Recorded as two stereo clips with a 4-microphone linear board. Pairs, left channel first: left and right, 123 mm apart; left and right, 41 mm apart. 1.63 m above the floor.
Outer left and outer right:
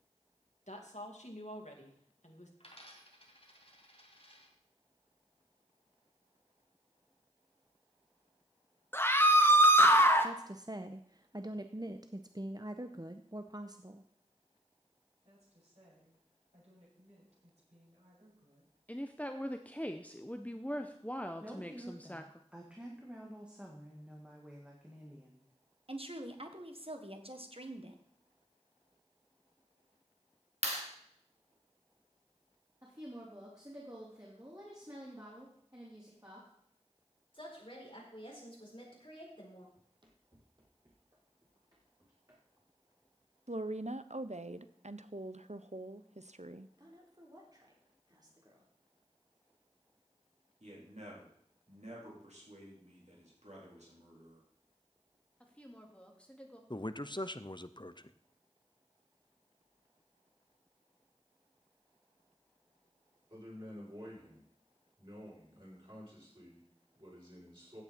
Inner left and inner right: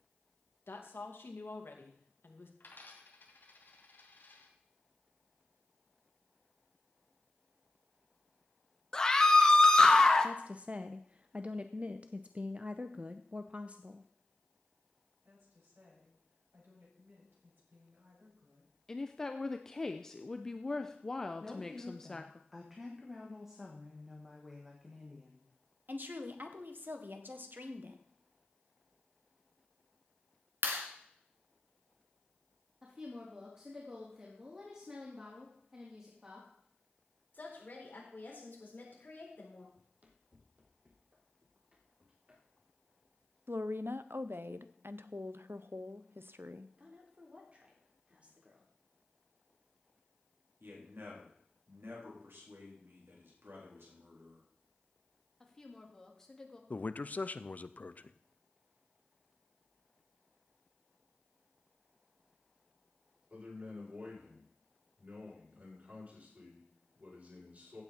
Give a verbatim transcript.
That's all she knew already, and was That's to say, I don't admit it's being either good or possible. That's to say, I don't admit it's being either good. And if that were the case, it would be worthwhile to make some sacrifice. I've tramped around all summer and know my way like an Indian. And truly, I believe Sylvia just dreamed it. A few more books and a gold thimble and a smelling bottle and a music box. Such ready acquiescence was meant to create them all. Florina obeyed and told her whole history. Gone out for what tripe? Asked the girl. He had never, never persuaded me that his brother was a murderer. A few more books and a gold... The winter session was approaching. Other men avoid him, knowing unconsciously what is in his soul.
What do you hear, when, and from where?
0.7 s a woman speaking: 85° left, 2.5 m
2.6 s a dropped coin: 55° left (ahead or behind), 2.5 m
8.9 s a scream: 20° left (ahead or behind), 1.2 m
10.2 s a woman speaking: 35° right (ahead or behind), 0.6 m
15.2 s a woman speaking: 70° right (ahead or behind), 7.5 m
18.9 s a woman speaking: 15° left (ahead or behind), 0.6 m
21.4 s a woman speaking: 10° right (ahead or behind), 1.8 m
25.9 s a woman speaking: 55° right (ahead or behind), 1.5 m
30.6 s a clap: 70° right (ahead or behind), 2 m
32.8 s a woman speaking: 35° right (ahead or behind), 3.5 m
37.3 s a woman speaking: 50° left (ahead or behind), 4.5 m
39.8 s running footsteps: 45° right (ahead or behind), 2 m; by 43.4 s 30° right (ahead or behind), 5 m
43.5 s a woman speaking: 75° right (ahead or behind), 0.7 m
46.8 s a woman speaking: 35° right (ahead or behind), 4 m
50.6 s a man speaking: 75° right (ahead or behind), 4 m
55.4 s a woman speaking: 10° left (ahead or behind), 2.5 m
56.7 s a man speaking: 40° left (ahead or behind), 0.6 m
63.3 s a man speaking: 45° right (ahead or behind), 7 m